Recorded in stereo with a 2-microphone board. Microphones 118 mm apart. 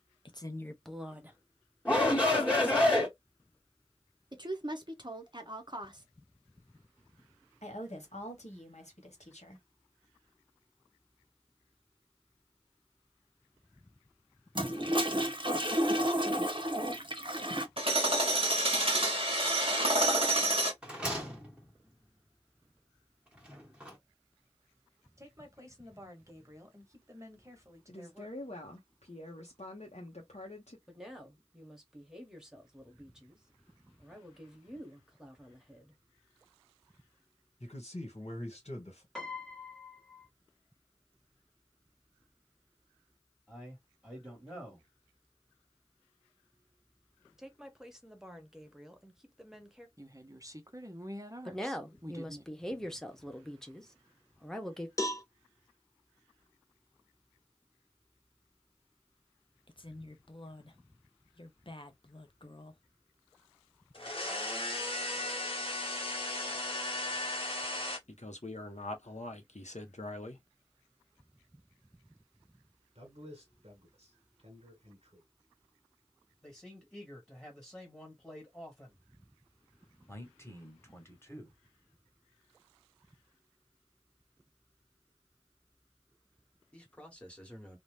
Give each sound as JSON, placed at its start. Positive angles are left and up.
{"t": 0.2, "sound": "a woman speaking", "side_deg": 45, "distance_m": 0.6}
{"t": 1.9, "sound": "a shout", "side_deg": 15, "distance_m": 1.0}
{"t": 4.3, "sound": "a woman speaking", "side_deg": -40, "distance_m": 0.8}
{"t": 7.6, "sound": "a woman speaking", "side_deg": 75, "distance_m": 1.1}
{"t": 14.6, "sound": "a toilet flushing", "side_deg": -45, "distance_m": 0.6}
{"t": 17.8, "sound": "hammering", "side_deg": -50, "distance_m": 0.9}
{"t": 20.8, "sound": "a rattle", "side_deg": -10, "distance_m": 1.0}
{"t": 25.2, "sound": "a woman speaking", "side_deg": -25, "distance_m": 1.1}
{"t": 27.9, "sound": "a woman speaking", "side_deg": 75, "distance_m": 0.7}
{"t": 30.9, "sound": "a woman speaking", "side_deg": -5, "distance_m": 0.9}
{"t": 37.6, "sound": "a man speaking", "side_deg": 70, "distance_m": 1.5}
{"t": 39.1, "sound": "a piano", "side_deg": 5, "distance_m": 1.1}
{"t": 43.5, "sound": "a man speaking", "side_deg": 0, "distance_m": 1.2}
{"t": 47.4, "sound": "a woman speaking", "side_deg": -5, "distance_m": 0.8}
{"t": 50.0, "sound": "a woman speaking", "side_deg": -30, "distance_m": 0.7}
{"t": 51.5, "sound": "a woman speaking", "side_deg": 5, "distance_m": 0.7}
{"t": 55.0, "sound": "a cowbell", "side_deg": 25, "distance_m": 0.5}
{"t": 59.7, "sound": "a woman speaking", "side_deg": 45, "distance_m": 0.6}
{"t": 63.9, "sound": "a blender", "side_deg": 50, "distance_m": 0.9}
{"t": 68.1, "sound": "a man speaking", "side_deg": 80, "distance_m": 0.7}
{"t": 73.0, "sound": "a man speaking", "side_deg": -65, "distance_m": 1.1}
{"t": 76.4, "sound": "a man speaking", "side_deg": 15, "distance_m": 1.4}
{"t": 80.1, "sound": "a man speaking", "side_deg": 20, "distance_m": 1.1}
{"t": 86.7, "sound": "a man speaking", "side_deg": 10, "distance_m": 1.1}